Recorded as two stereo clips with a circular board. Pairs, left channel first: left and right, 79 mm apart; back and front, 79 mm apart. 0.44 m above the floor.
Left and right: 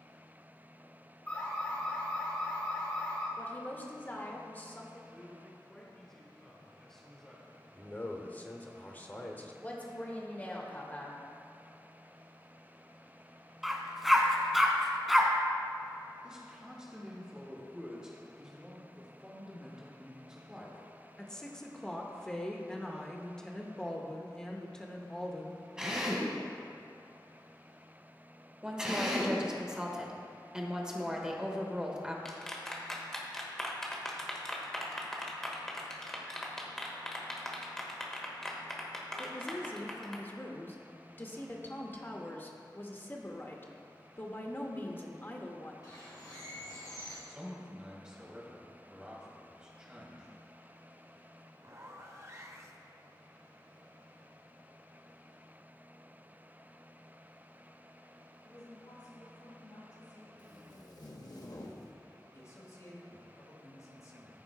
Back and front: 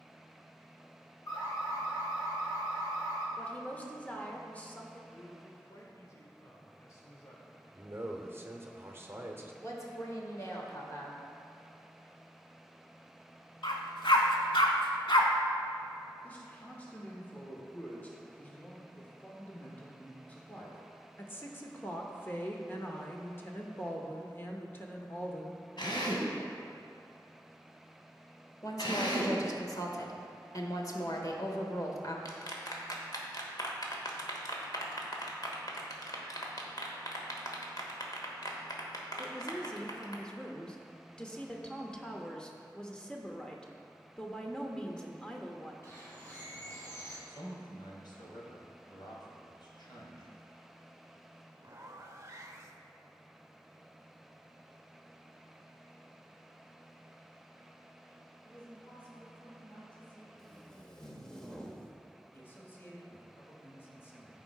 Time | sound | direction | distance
1.3 | an alarm | 155° left | 2.5 m
3.4 | a woman speaking | 130° left | 1.1 m
5.1 | a man speaking | 175° left | 1.2 m
7.8 | a man speaking | 40° left | 0.9 m
9.6 | a woman speaking | 150° left | 1.6 m
13.6 | a dog barking | 175° right | 1.0 m
16.2 | a man speaking | 155° right | 1.3 m
21.2 | a woman speaking | 160° left | 0.9 m
25.8 | a drill | 170° right | 1.9 m
28.6 | a woman speaking | 165° right | 1.1 m
32.2 | a clap | 170° left | 1.2 m
39.2 | a woman speaking | 115° left | 0.9 m
45.8 | a bird | 125° left | 3 m
47.3 | a man speaking | 165° right | 1.9 m
51.6 | a zipper | 45° right | 0.6 m
58.4 | a woman speaking | 115° left | 3 m
60.4 | tape being pulled | 100° left | 0.8 m
62.3 | a man speaking | 125° left | 1.7 m